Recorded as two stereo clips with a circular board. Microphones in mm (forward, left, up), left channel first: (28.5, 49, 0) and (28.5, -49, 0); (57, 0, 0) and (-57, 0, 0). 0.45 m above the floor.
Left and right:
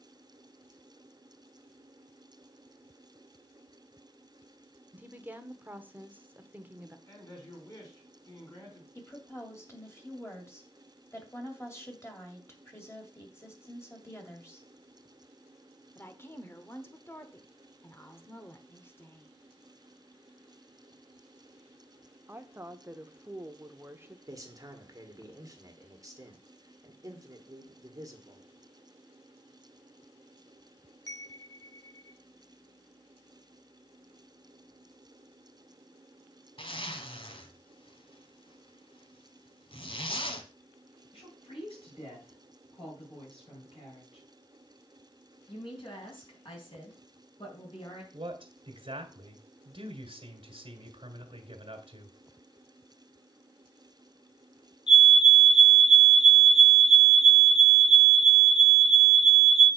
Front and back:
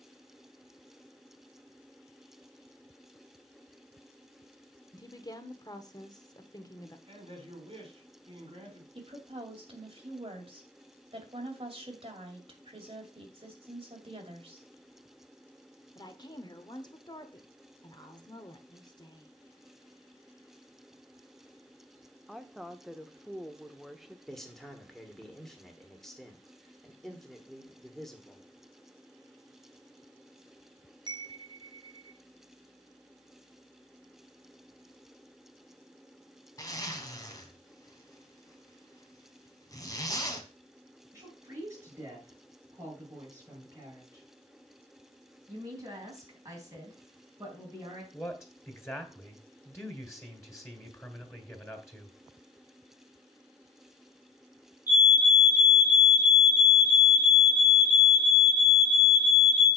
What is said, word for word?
And he began the process of thinking about it. And has your wish been granted? He proposed in a few words that one of us should die to preserve the existence of the others. But I came here once with Dorothy, and Ozma let me stay. I thought that a fool would worship. Space and time appear to be infinite in extent, and infinitely divisible. I shall freeze to death, called the voice from the carriage. You mean to ask, I said, what will be our... What, exactly, do you seem to see me permanently given up to?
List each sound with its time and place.
4.9 s a woman speaking: 30° right, 1.0 m
7.1 s a man speaking: 140° left, 4 m
8.9 s a woman speaking: 150° left, 2 m
15.9 s a woman speaking: 30° left, 1.1 m
22.3 s a woman speaking: 90° right, 0.7 m
24.3 s a man speaking: 85° right, 1.6 m
31.1 s a chime: 135° left, 0.5 m
36.6 s a zipper: 60° left, 1.6 m
41.1 s a woman speaking: 115° left, 6 m
45.5 s a woman speaking: 120° left, 4 m
48.1 s a man speaking: 70° right, 2.0 m
54.9 s a fire alarm: 110° left, 3.5 m